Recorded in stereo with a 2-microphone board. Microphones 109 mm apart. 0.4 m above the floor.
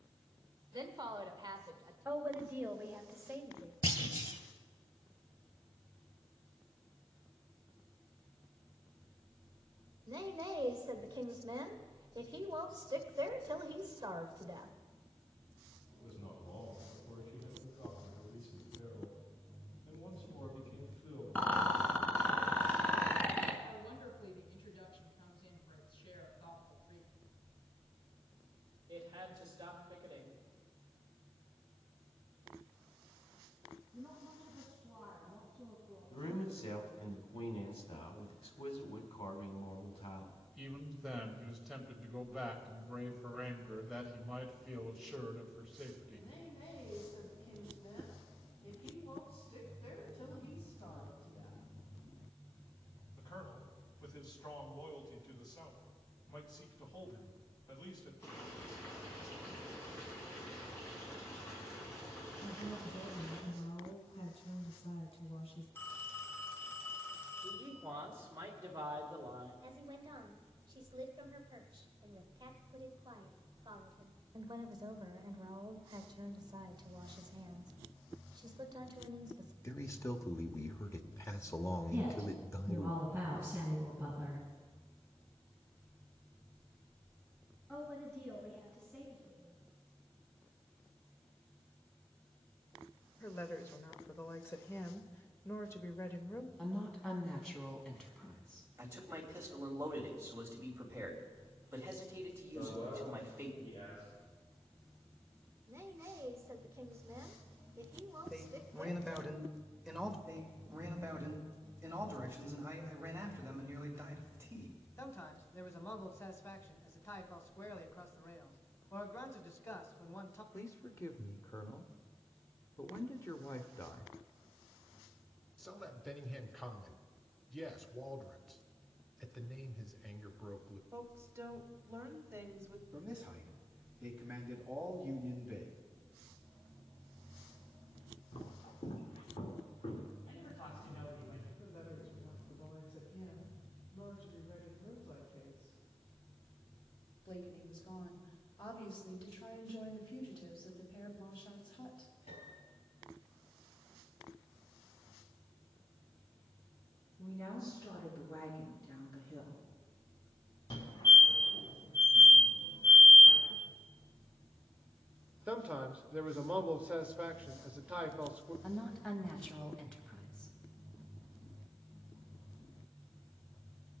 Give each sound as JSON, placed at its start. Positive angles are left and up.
{"t": 0.7, "sound": "a woman speaking", "side_deg": -40, "distance_m": 1.2}
{"t": 2.0, "sound": "a woman speaking", "side_deg": -20, "distance_m": 1.6}
{"t": 3.8, "sound": "a clunk", "side_deg": 65, "distance_m": 1.3}
{"t": 10.1, "sound": "a woman speaking", "side_deg": -45, "distance_m": 1.3}
{"t": 15.9, "sound": "a man speaking", "side_deg": 60, "distance_m": 3.0}
{"t": 21.4, "sound": "a rattle", "side_deg": 15, "distance_m": 1.3}
{"t": 23.6, "sound": "a woman speaking", "side_deg": 60, "distance_m": 3.0}
{"t": 28.9, "sound": "a woman speaking", "side_deg": -45, "distance_m": 1.8}
{"t": 33.9, "sound": "a woman speaking", "side_deg": 5, "distance_m": 4.0}
{"t": 36.1, "sound": "a man speaking", "side_deg": 65, "distance_m": 2.0}
{"t": 40.6, "sound": "a man speaking", "side_deg": 0, "distance_m": 2.0}
{"t": 46.2, "sound": "a woman speaking", "side_deg": 60, "distance_m": 3.0}
{"t": 53.2, "sound": "a man speaking", "side_deg": 40, "distance_m": 3.0}
{"t": 58.2, "sound": "boiling", "side_deg": 25, "distance_m": 4.0}
{"t": 62.4, "sound": "a woman speaking", "side_deg": 65, "distance_m": 3.5}
{"t": 65.8, "sound": "a phone ringing", "side_deg": 20, "distance_m": 1.8}
{"t": 67.4, "sound": "a man speaking", "side_deg": -25, "distance_m": 1.7}
{"t": 69.6, "sound": "a woman speaking", "side_deg": -45, "distance_m": 1.1}
{"t": 74.3, "sound": "a woman speaking", "side_deg": -45, "distance_m": 1.5}
{"t": 79.6, "sound": "a man speaking", "side_deg": 25, "distance_m": 0.8}
{"t": 81.9, "sound": "a woman speaking", "side_deg": -10, "distance_m": 4.0}
{"t": 87.7, "sound": "a woman speaking", "side_deg": 5, "distance_m": 4.5}
{"t": 93.2, "sound": "a woman speaking", "side_deg": 20, "distance_m": 1.1}
{"t": 96.6, "sound": "a woman speaking", "side_deg": 5, "distance_m": 3.0}
{"t": 98.8, "sound": "a man speaking", "side_deg": -25, "distance_m": 2.5}
{"t": 102.5, "sound": "a man speaking", "side_deg": 65, "distance_m": 6.5}
{"t": 105.7, "sound": "a woman speaking", "side_deg": -30, "distance_m": 1.3}
{"t": 108.3, "sound": "a man speaking", "side_deg": -5, "distance_m": 1.3}
{"t": 110.3, "sound": "a man speaking", "side_deg": -25, "distance_m": 2.5}
{"t": 115.0, "sound": "a man speaking", "side_deg": 25, "distance_m": 1.2}
{"t": 120.5, "sound": "a man speaking", "side_deg": 25, "distance_m": 0.9}
{"t": 125.6, "sound": "a man speaking", "side_deg": 0, "distance_m": 1.1}
{"t": 130.9, "sound": "a woman speaking", "side_deg": -25, "distance_m": 1.1}
{"t": 132.9, "sound": "a man speaking", "side_deg": -10, "distance_m": 3.0}
{"t": 138.3, "sound": "footsteps", "side_deg": 80, "distance_m": 2.0}
{"t": 140.3, "sound": "a man speaking", "side_deg": 60, "distance_m": 3.5}
{"t": 141.6, "sound": "a woman speaking", "side_deg": 60, "distance_m": 3.5}
{"t": 147.2, "sound": "a woman speaking", "side_deg": 45, "distance_m": 2.0}
{"t": 152.3, "sound": "a piano", "side_deg": 80, "distance_m": 4.5}
{"t": 157.2, "sound": "a woman speaking", "side_deg": 35, "distance_m": 6.0}
{"t": 160.7, "sound": "a fire alarm", "side_deg": 65, "distance_m": 5.0}
{"t": 165.5, "sound": "a man speaking", "side_deg": -15, "distance_m": 0.8}
{"t": 168.6, "sound": "a woman speaking", "side_deg": 5, "distance_m": 1.8}